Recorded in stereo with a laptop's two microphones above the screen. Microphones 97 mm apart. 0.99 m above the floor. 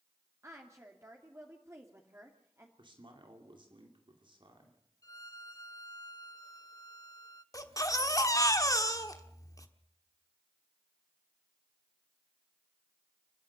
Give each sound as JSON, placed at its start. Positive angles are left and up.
{"t": 0.4, "sound": "a woman speaking", "side_deg": -30, "distance_m": 2.5}
{"t": 2.8, "sound": "a man speaking", "side_deg": -60, "distance_m": 2.5}
{"t": 5.0, "sound": "a violin", "side_deg": 40, "distance_m": 0.9}
{"t": 7.5, "sound": "a baby crying", "side_deg": 40, "distance_m": 1.1}